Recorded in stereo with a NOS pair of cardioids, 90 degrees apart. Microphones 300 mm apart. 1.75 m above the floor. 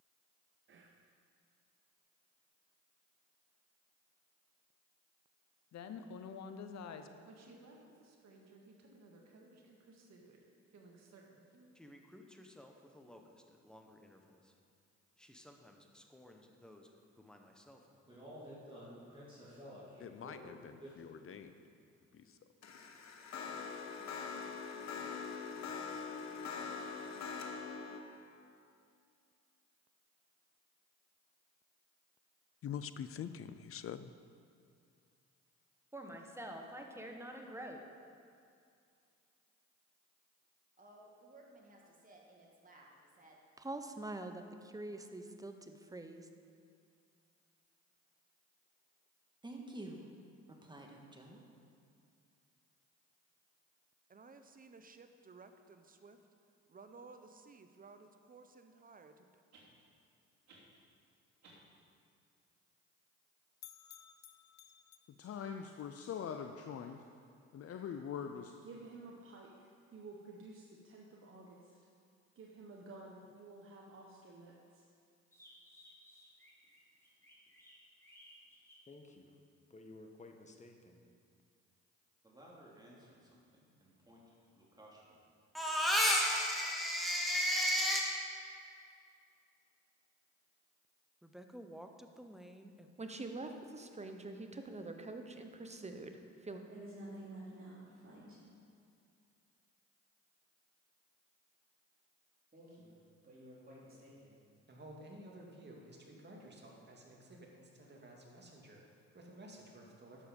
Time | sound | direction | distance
0.7 | whispering | 40° right | 0.8 m
5.7 | a woman speaking | 65° left | 0.9 m
7.2 | a woman speaking | 60° right | 2 m
11.8 | a man speaking | 5° left | 1.2 m
18.1 | a man speaking | 15° right | 3 m
20.0 | a man speaking | 45° left | 0.9 m
22.6 | a chime | 70° left | 1.2 m
32.6 | a man speaking | 50° left | 0.6 m
35.9 | a woman speaking | 10° right | 1.5 m
40.8 | a woman speaking | 25° right | 2.5 m
43.6 | a woman speaking | 10° right | 0.9 m
49.4 | a woman speaking | 15° right | 1.7 m
54.1 | a woman speaking | 30° right | 0.9 m
59.5 | a whoosh | 60° right | 3 m
63.6 | a bell | 70° left | 0.7 m
65.1 | a man speaking | 55° left | 0.6 m
68.6 | a woman speaking | 45° right | 1.3 m
75.3 | a bird | 10° left | 3.5 m
78.9 | a man speaking | 25° left | 1.3 m
82.2 | a man speaking | 15° right | 3 m
85.5 | a baby crying | straight ahead | 1.8 m
91.2 | a woman speaking | straight ahead | 0.8 m
93.0 | a woman speaking | 20° right | 1.0 m
96.7 | a woman speaking | 45° right | 3.5 m
102.5 | a man speaking | 30° right | 4 m
104.7 | a man speaking | 35° right | 2.5 m